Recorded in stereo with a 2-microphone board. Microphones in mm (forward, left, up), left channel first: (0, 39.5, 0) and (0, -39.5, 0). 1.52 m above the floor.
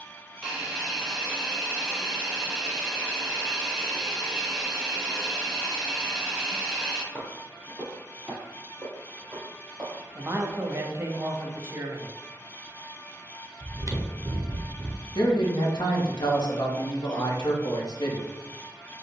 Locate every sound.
0.4 s a hiss: 10° right (ahead or behind), 0.7 m
7.1 s footsteps: 15° left (ahead or behind), 1.6 m; by 9.9 s 45° right (ahead or behind), 2.5 m
10.2 s a man speaking: 35° right (ahead or behind), 0.7 m
13.6 s chewing: 45° right (ahead or behind), 0.5 m
15.2 s a man speaking: 65° left (ahead or behind), 0.8 m